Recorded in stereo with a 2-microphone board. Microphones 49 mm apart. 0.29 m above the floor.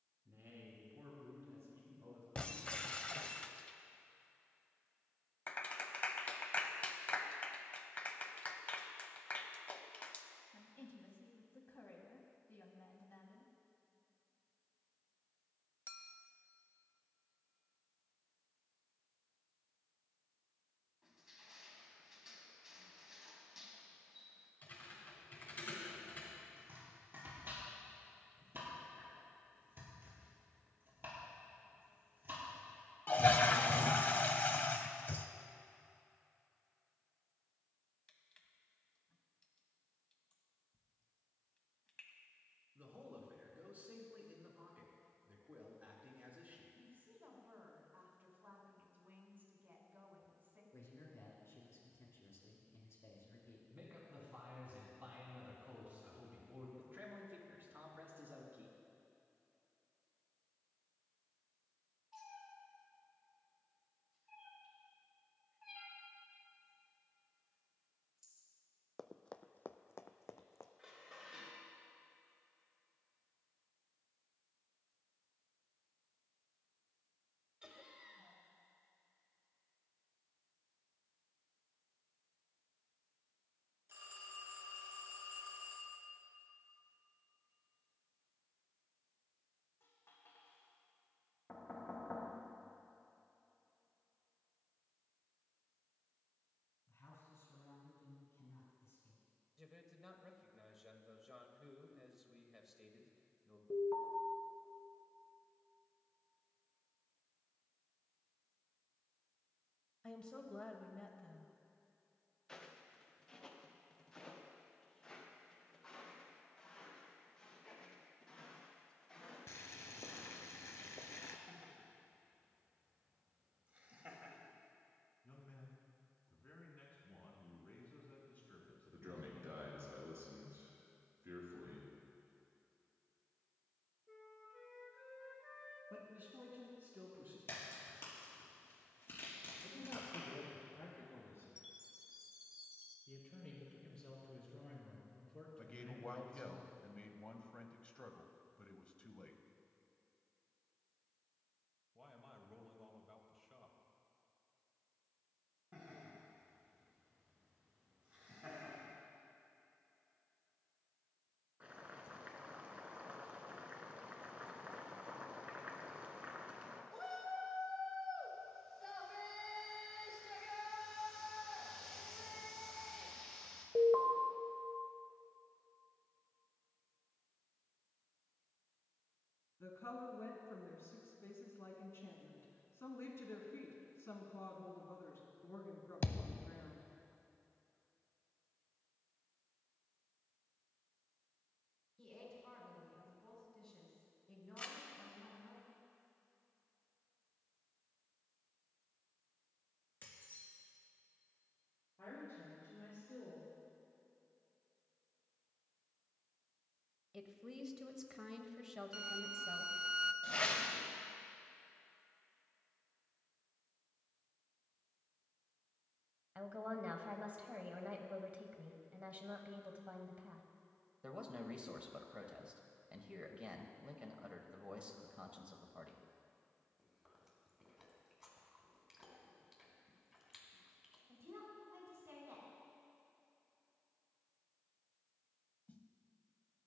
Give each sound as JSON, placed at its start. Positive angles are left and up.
{"t": 0.2, "sound": "a man speaking", "side_deg": -65, "distance_m": 3.0}
{"t": 2.4, "sound": "breaking glass", "side_deg": 25, "distance_m": 0.8}
{"t": 5.5, "sound": "a clap", "side_deg": 35, "distance_m": 1.0}
{"t": 10.5, "sound": "a woman speaking", "side_deg": 50, "distance_m": 1.8}
{"t": 15.9, "sound": "a clink", "side_deg": 50, "distance_m": 0.7}
{"t": 21.0, "sound": "crushing", "side_deg": -10, "distance_m": 1.7}
{"t": 24.6, "sound": "typing on a keyboard", "side_deg": 40, "distance_m": 4.0}
{"t": 26.6, "sound": "chopping", "side_deg": -50, "distance_m": 4.5}
{"t": 33.1, "sound": "a toilet flushing", "side_deg": 40, "distance_m": 0.7}
{"t": 38.1, "sound": "crushing", "side_deg": 25, "distance_m": 1.6}
{"t": 42.8, "sound": "a man speaking", "side_deg": -40, "distance_m": 3.5}
{"t": 46.8, "sound": "a woman speaking", "side_deg": -45, "distance_m": 2.5}
{"t": 50.7, "sound": "a man speaking", "side_deg": 75, "distance_m": 4.0}
{"t": 53.7, "sound": "a man speaking", "side_deg": -40, "distance_m": 2.5}
{"t": 56.8, "sound": "a man speaking", "side_deg": -50, "distance_m": 3.0}
{"t": 62.1, "sound": "a cat meowing", "side_deg": -10, "distance_m": 5.0}
{"t": 69.0, "sound": "running footsteps", "side_deg": 5, "distance_m": 0.6}
{"t": 70.8, "sound": "dishes clattering", "side_deg": -15, "distance_m": 3.0}
{"t": 77.6, "sound": "laughter", "side_deg": -20, "distance_m": 1.5}
{"t": 83.9, "sound": "a phone ringing", "side_deg": -65, "distance_m": 3.0}
{"t": 89.8, "sound": "a dropped coin", "side_deg": 70, "distance_m": 5.0}
{"t": 91.5, "sound": "knocking", "side_deg": 40, "distance_m": 4.5}
{"t": 96.9, "sound": "a man speaking", "side_deg": 70, "distance_m": 5.5}
{"t": 99.6, "sound": "a man speaking", "side_deg": -10, "distance_m": 1.2}
{"t": 103.7, "sound": "an alarm", "side_deg": 55, "distance_m": 1.8}
{"t": 110.0, "sound": "a woman speaking", "side_deg": 20, "distance_m": 1.3}
{"t": 112.5, "sound": "footsteps", "side_deg": 15, "distance_m": 1.9}
{"t": 119.5, "sound": "boiling", "side_deg": 80, "distance_m": 1.2}
{"t": 121.5, "sound": "laughter", "side_deg": -40, "distance_m": 1.5}
{"t": 125.2, "sound": "a man speaking", "side_deg": 35, "distance_m": 3.0}
{"t": 128.9, "sound": "a man speaking", "side_deg": -70, "distance_m": 3.5}
{"t": 134.1, "sound": "a flute", "side_deg": 0, "distance_m": 2.5}
{"t": 135.9, "sound": "a man speaking", "side_deg": -50, "distance_m": 2.5}
{"t": 137.5, "sound": "a crack", "side_deg": 55, "distance_m": 4.0}
{"t": 139.6, "sound": "a man speaking", "side_deg": 70, "distance_m": 4.5}
{"t": 141.6, "sound": "a chime", "side_deg": -20, "distance_m": 1.4}
{"t": 143.1, "sound": "a man speaking", "side_deg": 20, "distance_m": 4.5}
{"t": 145.6, "sound": "a man speaking", "side_deg": 25, "distance_m": 1.2}
{"t": 151.9, "sound": "a man speaking", "side_deg": -5, "distance_m": 1.3}
{"t": 155.7, "sound": "laughter", "side_deg": -30, "distance_m": 3.5}
{"t": 161.6, "sound": "boiling", "side_deg": -35, "distance_m": 1.4}
{"t": 166.9, "sound": "a shout", "side_deg": 10, "distance_m": 2.0}
{"t": 173.8, "sound": "an alarm", "side_deg": -30, "distance_m": 1.3}
{"t": 179.6, "sound": "a woman speaking", "side_deg": 65, "distance_m": 2.5}
{"t": 186.0, "sound": "a thud", "side_deg": 50, "distance_m": 0.7}
{"t": 192.0, "sound": "a woman speaking", "side_deg": 15, "distance_m": 5.5}
{"t": 194.6, "sound": "crumpling", "side_deg": 30, "distance_m": 1.7}
{"t": 200.0, "sound": "dishes clattering", "side_deg": 40, "distance_m": 3.0}
{"t": 202.0, "sound": "a woman speaking", "side_deg": 55, "distance_m": 5.0}
{"t": 207.1, "sound": "a woman speaking", "side_deg": -10, "distance_m": 1.2}
{"t": 208.9, "sound": "a violin", "side_deg": -20, "distance_m": 0.5}
{"t": 210.2, "sound": "a whoosh", "side_deg": 30, "distance_m": 1.6}
{"t": 216.3, "sound": "a woman speaking", "side_deg": -35, "distance_m": 1.3}
{"t": 221.0, "sound": "a man speaking", "side_deg": -25, "distance_m": 1.2}
{"t": 226.8, "sound": "chewing", "side_deg": -10, "distance_m": 3.0}
{"t": 231.1, "sound": "a woman speaking", "side_deg": -70, "distance_m": 4.5}
{"t": 235.7, "sound": "a snare drum", "side_deg": 35, "distance_m": 1.1}